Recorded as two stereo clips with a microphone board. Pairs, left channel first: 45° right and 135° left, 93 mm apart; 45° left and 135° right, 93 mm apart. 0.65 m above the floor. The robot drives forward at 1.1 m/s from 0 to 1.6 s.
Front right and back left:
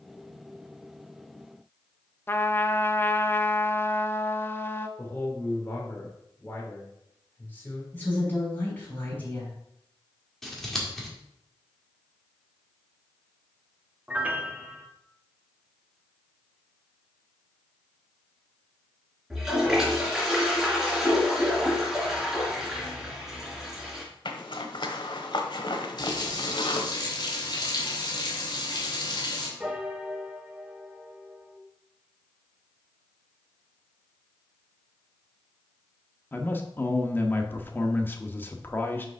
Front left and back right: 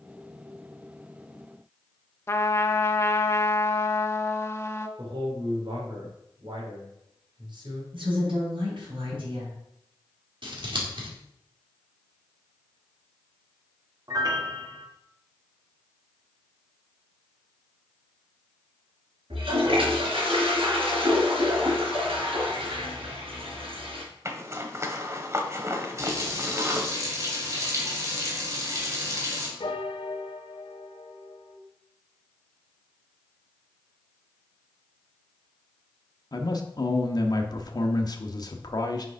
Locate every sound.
2.3 s a trumpet: 5° left, 0.6 m
5.0 s a man speaking: 110° right, 2.5 m
7.9 s a woman speaking: 115° right, 4.5 m
10.4 s scissors: 130° right, 1.9 m
14.1 s a piano: 160° right, 0.9 m
19.3 s a toilet flushing: 140° right, 3 m
24.2 s a zipper: 75° right, 1.0 m
26.0 s a running tap: 80° right, 2.0 m
29.6 s a piano: 55° left, 1.0 m
36.3 s a man speaking: 15° left, 0.9 m